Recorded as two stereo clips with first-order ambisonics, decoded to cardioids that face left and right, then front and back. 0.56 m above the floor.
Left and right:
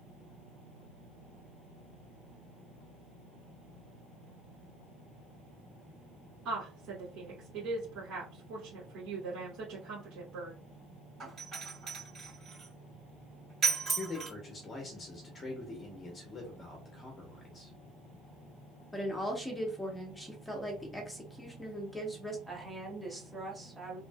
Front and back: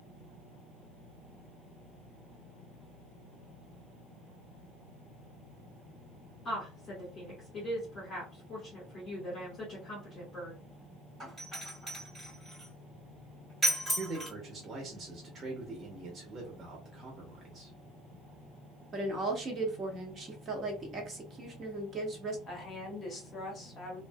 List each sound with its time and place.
6.5 s a woman speaking: 60° right, 1.4 m
11.2 s a doorbell: 110° right, 1.7 m
14.0 s a man speaking: 140° left, 0.6 m
18.9 s a woman speaking: 165° left, 0.6 m
22.5 s a woman speaking: 15° right, 0.9 m